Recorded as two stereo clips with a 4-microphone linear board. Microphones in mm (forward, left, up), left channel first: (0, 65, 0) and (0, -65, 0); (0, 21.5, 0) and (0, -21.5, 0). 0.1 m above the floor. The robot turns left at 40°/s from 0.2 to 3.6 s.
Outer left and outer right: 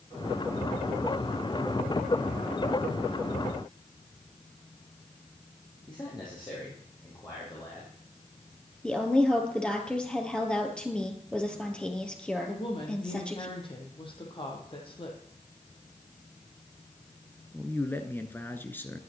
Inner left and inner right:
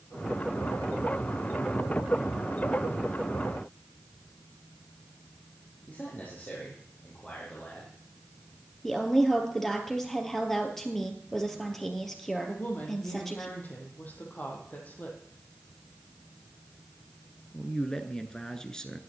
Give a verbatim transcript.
Is that necessary? Inquired the lad. The only hope the doctors had held out to me was a spontaneous The cure. woman And he such a cure. inherited was the cog that slipped. Will you let me advise you, sir?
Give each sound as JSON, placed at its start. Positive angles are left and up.
{"t": 5.9, "sound": "a man speaking", "side_deg": 35, "distance_m": 3.5}
{"t": 8.8, "sound": "a woman speaking", "side_deg": 5, "distance_m": 2.5}
{"t": 12.5, "sound": "a woman speaking", "side_deg": 40, "distance_m": 3.5}
{"t": 17.5, "sound": "a man speaking", "side_deg": 15, "distance_m": 1.1}